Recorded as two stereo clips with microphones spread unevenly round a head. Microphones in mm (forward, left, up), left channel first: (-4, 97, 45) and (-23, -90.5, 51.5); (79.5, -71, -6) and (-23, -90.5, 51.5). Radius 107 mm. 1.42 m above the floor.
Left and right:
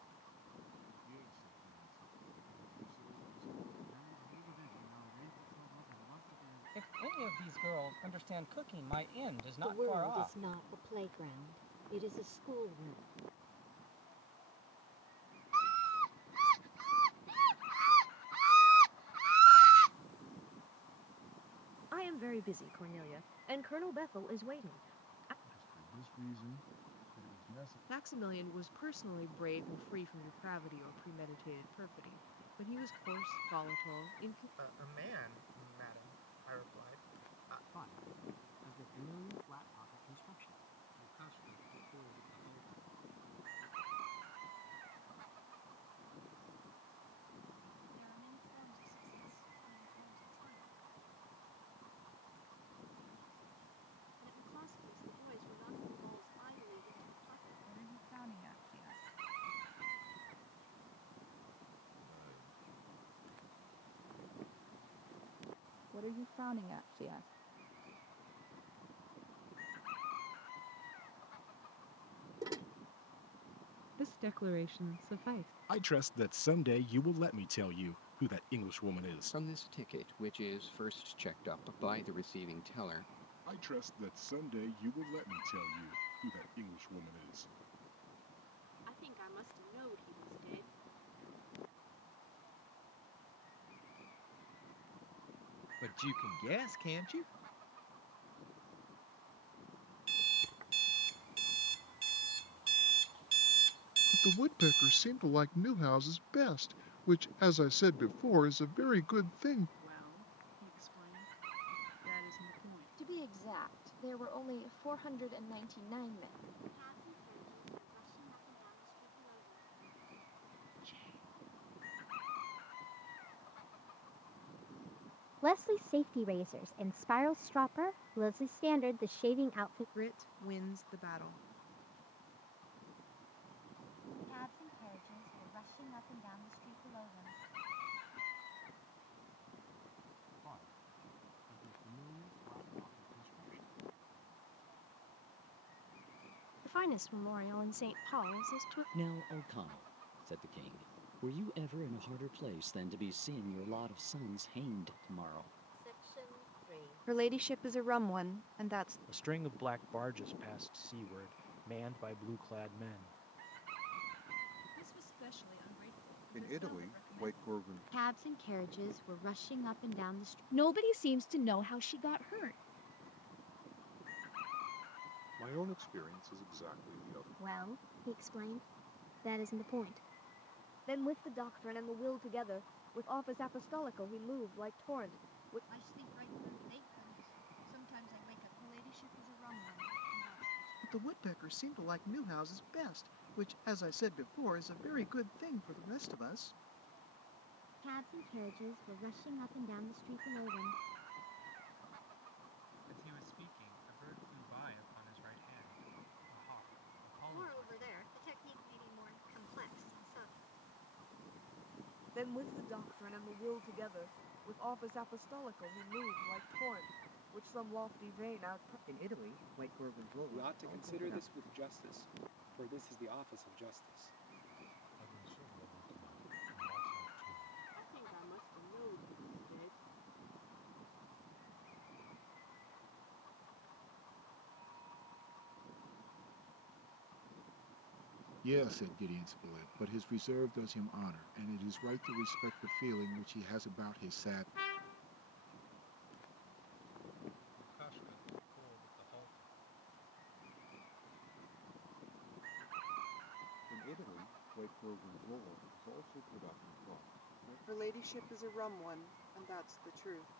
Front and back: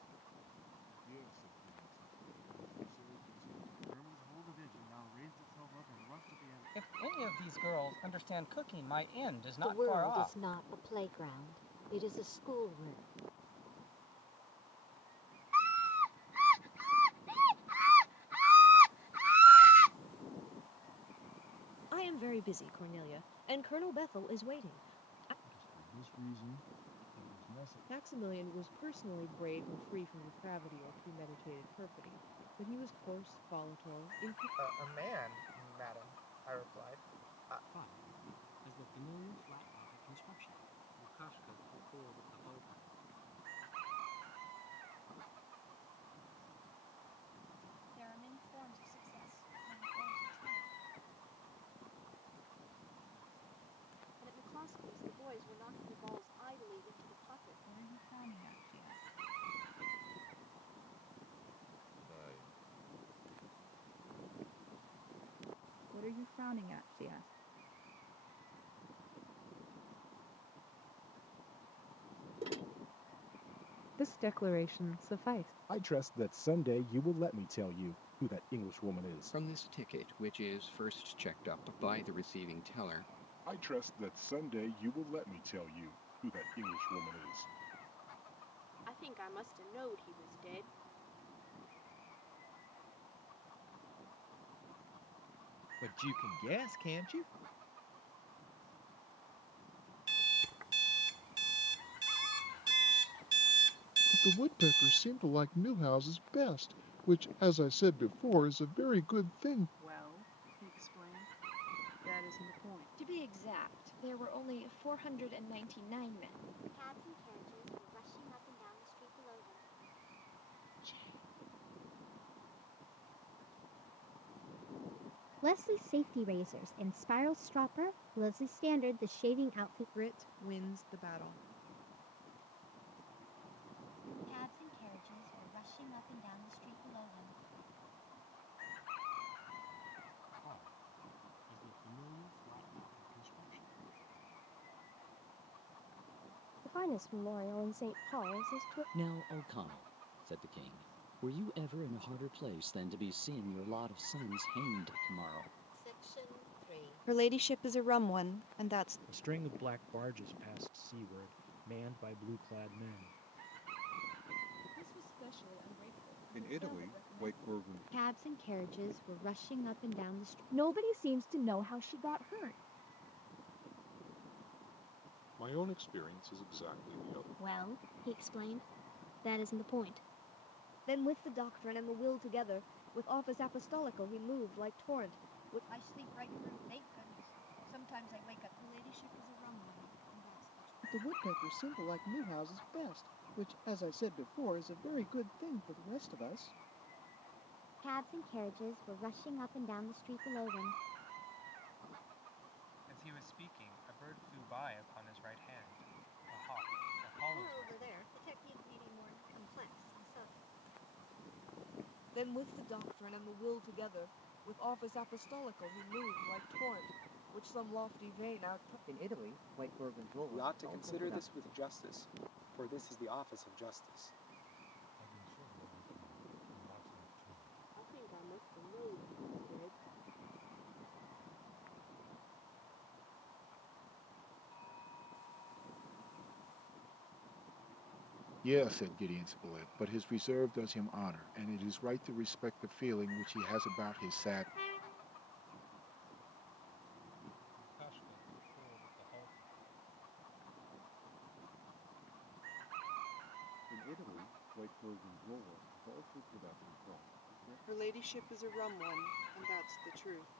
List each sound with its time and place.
1.1 s a man speaking: 55° right
3.9 s a man speaking: 85° right
6.8 s a man speaking: 30° right
9.6 s a woman speaking: 35° right
15.5 s a scream: 100° right
21.9 s a woman speaking: 15° right
25.4 s a man speaking: straight ahead
27.9 s a woman speaking: 65° left
34.6 s a man speaking: 115° right
37.7 s a man speaking: 5° left
41.0 s a man speaking: 65° right
48.0 s a woman speaking: 80° right
54.2 s a woman speaking: 115° right
57.7 s a woman speaking: 5° right
62.0 s a man speaking: 75° right
65.9 s a woman speaking: 160° right
72.4 s dishes clattering: 165° right
74.0 s a woman speaking: 70° right
75.7 s a man speaking: 80° left
79.3 s a man speaking: 20° left
83.5 s a man speaking: 95° right
88.9 s a woman speaking: 90° right
95.8 s a man speaking: 45° left
100.1 s an alarm clock: 155° right
104.1 s a man speaking: 50° left
109.8 s a woman speaking: 105° right
113.0 s a woman speaking: 15° left
116.7 s a woman speaking: 70° right
120.8 s whispering: 45° right
125.4 s a woman speaking: 175° right
129.9 s a woman speaking: 45° left
134.3 s a woman speaking: 5° left
140.4 s a man speaking: 15° right
146.7 s a woman speaking: 95° left
148.9 s a man speaking: 150° right
155.7 s a woman speaking: 15° right
157.1 s a woman speaking: 10° right
159.1 s a man speaking: straight behind
164.8 s a woman speaking: 70° left
166.3 s a man speaking: 170° right
167.9 s a woman speaking: 50° left
170.5 s a woman speaking: 135° left
175.4 s a man speaking: 20° right
177.4 s a woman speaking: 20° right
180.9 s a woman speaking: straight ahead
185.7 s a woman speaking: 65° right
188.6 s a woman speaking: 5° right
190.8 s a man speaking: 75° left
197.8 s a woman speaking: 60° right
202.9 s a man speaking: 75° right
207.3 s a woman speaking: 50° left
212.2 s a woman speaking: 15° right
218.9 s a man speaking: 125° right
220.3 s a man speaking: 45° right
225.0 s a man speaking: 150° left
227.8 s a woman speaking: 75° left
234.5 s a bell: 25° right
238.4 s a man speaking: 95° right
244.6 s a trumpet: 55° left
247.6 s a man speaking: 45° left
253.7 s a man speaking: 140° left
257.7 s a woman speaking: 10° left